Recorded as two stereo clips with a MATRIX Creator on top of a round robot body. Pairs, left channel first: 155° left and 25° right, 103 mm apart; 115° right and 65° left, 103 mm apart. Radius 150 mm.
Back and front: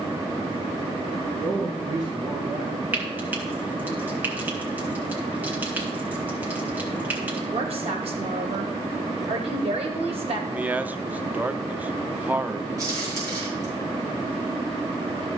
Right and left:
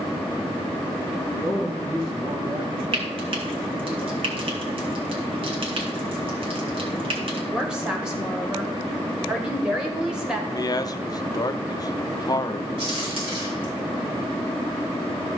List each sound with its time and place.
1.3 s a man speaking: 30° left, 4 m; by 2.8 s 20° left, 3 m
2.9 s frying: 50° left, 2.5 m
7.5 s a woman speaking: 15° right, 2.5 m
10.5 s a man speaking: 90° right, 0.9 m
12.8 s a crack: 35° left, 5.5 m